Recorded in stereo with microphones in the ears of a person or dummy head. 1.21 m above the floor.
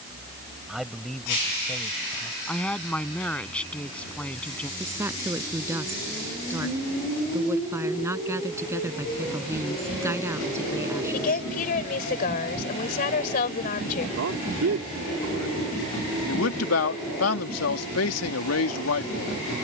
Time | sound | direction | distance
0.7 | a man speaking | centre (ahead or behind) | ?
2.5 | a woman speaking | 10° left (ahead or behind) | ?
4.8 | a woman speaking | 15° right (ahead or behind) | ?
11.1 | a woman speaking | 50° left (ahead or behind) | ?
14.2 | a man speaking | 80° right | ?
16.3 | a man speaking | 85° left | ?